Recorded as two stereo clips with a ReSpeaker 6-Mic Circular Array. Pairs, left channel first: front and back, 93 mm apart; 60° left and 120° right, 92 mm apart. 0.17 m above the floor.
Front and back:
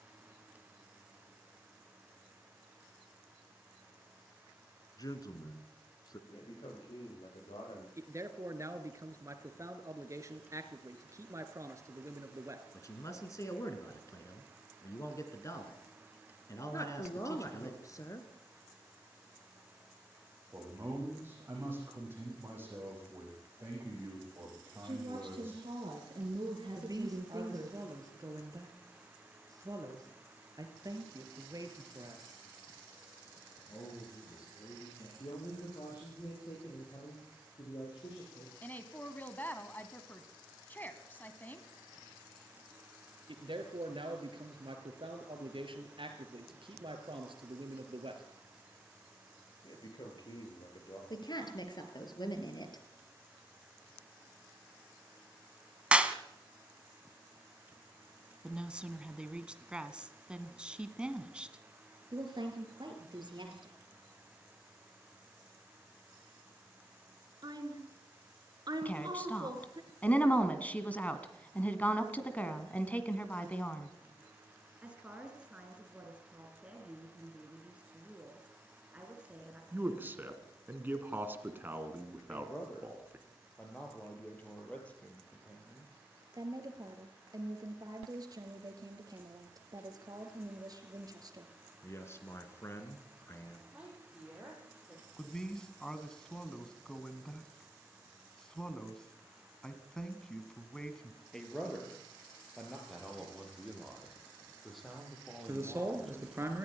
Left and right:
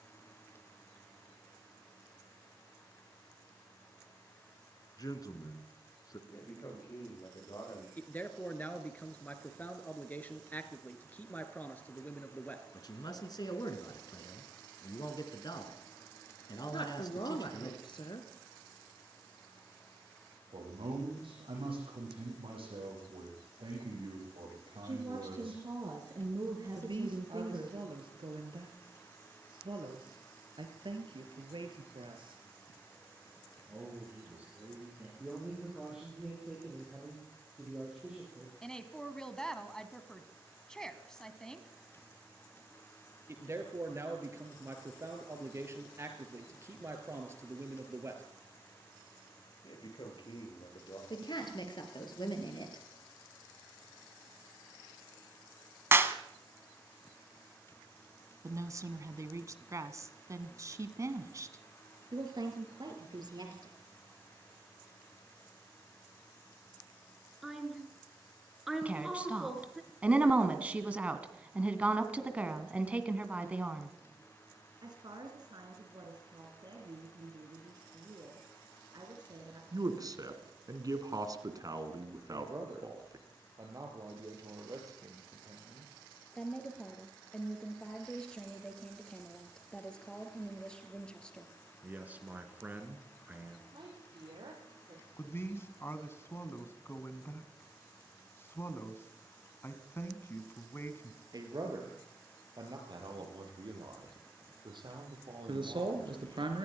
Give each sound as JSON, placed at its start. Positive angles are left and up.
{"t": 5.0, "sound": "a man speaking", "azimuth_deg": 30, "distance_m": 2.0}
{"t": 6.3, "sound": "a man speaking", "azimuth_deg": 15, "distance_m": 8.5}
{"t": 8.0, "sound": "a man speaking", "azimuth_deg": 130, "distance_m": 2.0}
{"t": 12.7, "sound": "a man speaking", "azimuth_deg": 45, "distance_m": 2.5}
{"t": 16.7, "sound": "a woman speaking", "azimuth_deg": 50, "distance_m": 2.5}
{"t": 20.5, "sound": "a man speaking", "azimuth_deg": -115, "distance_m": 8.5}
{"t": 24.8, "sound": "a woman speaking", "azimuth_deg": -150, "distance_m": 3.0}
{"t": 26.7, "sound": "a man speaking", "azimuth_deg": -135, "distance_m": 3.0}
{"t": 33.7, "sound": "a man speaking", "azimuth_deg": -45, "distance_m": 6.5}
{"t": 35.2, "sound": "a man speaking", "azimuth_deg": -40, "distance_m": 6.0}
{"t": 38.6, "sound": "a woman speaking", "azimuth_deg": -10, "distance_m": 1.1}
{"t": 43.3, "sound": "a man speaking", "azimuth_deg": -175, "distance_m": 3.0}
{"t": 49.6, "sound": "a man speaking", "azimuth_deg": 35, "distance_m": 4.5}
{"t": 51.1, "sound": "a woman speaking", "azimuth_deg": 35, "distance_m": 3.5}
{"t": 55.9, "sound": "a clap", "azimuth_deg": -120, "distance_m": 1.1}
{"t": 58.4, "sound": "a woman speaking", "azimuth_deg": -110, "distance_m": 1.2}
{"t": 62.1, "sound": "a woman speaking", "azimuth_deg": -150, "distance_m": 4.0}
{"t": 67.4, "sound": "a woman speaking", "azimuth_deg": 155, "distance_m": 2.5}
{"t": 68.8, "sound": "a woman speaking", "azimuth_deg": -60, "distance_m": 1.7}
{"t": 74.8, "sound": "a woman speaking", "azimuth_deg": -105, "distance_m": 2.5}
{"t": 79.7, "sound": "a man speaking", "azimuth_deg": -120, "distance_m": 2.0}
{"t": 82.3, "sound": "a man speaking", "azimuth_deg": -75, "distance_m": 4.5}
{"t": 86.3, "sound": "a woman speaking", "azimuth_deg": 140, "distance_m": 3.0}
{"t": 91.8, "sound": "a man speaking", "azimuth_deg": -55, "distance_m": 2.5}
{"t": 93.7, "sound": "a woman speaking", "azimuth_deg": -100, "distance_m": 8.0}
{"t": 95.2, "sound": "a man speaking", "azimuth_deg": 75, "distance_m": 1.6}
{"t": 101.3, "sound": "a man speaking", "azimuth_deg": -85, "distance_m": 4.0}
{"t": 102.9, "sound": "a man speaking", "azimuth_deg": -90, "distance_m": 5.0}
{"t": 105.5, "sound": "a man speaking", "azimuth_deg": -120, "distance_m": 2.5}